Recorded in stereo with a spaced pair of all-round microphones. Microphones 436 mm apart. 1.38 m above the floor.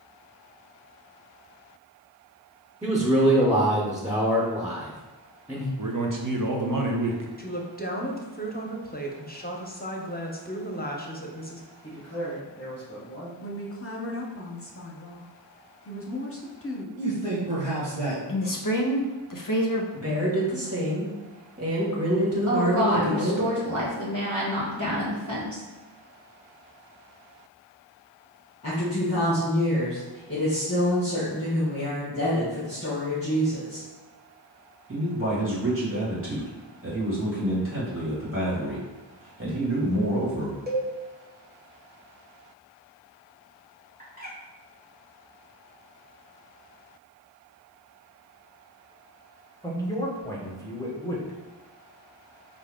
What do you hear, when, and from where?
2.8 s a man speaking: 10° right (ahead or behind), 0.6 m
5.8 s a man speaking: 45° right (ahead or behind), 0.7 m
7.4 s a woman speaking: 20° left (ahead or behind), 0.7 m
11.8 s a man speaking: 25° left (ahead or behind), 1.4 m
13.4 s a woman speaking: 30° left (ahead or behind), 0.7 m
17.0 s a man speaking: 15° right (ahead or behind), 1.1 m
18.3 s a woman speaking: 50° left (ahead or behind), 0.6 m
19.9 s a woman speaking: 35° right (ahead or behind), 1.3 m
22.5 s a woman speaking: 40° right (ahead or behind), 1.5 m
28.6 s a woman speaking: 30° left (ahead or behind), 1.7 m
34.9 s a man speaking: 30° right (ahead or behind), 2.0 m
40.7 s a cowbell: 20° right (ahead or behind), 0.7 m
44.0 s a bird: 20° right (ahead or behind), 1.3 m
49.6 s a man speaking: 10° left (ahead or behind), 1.1 m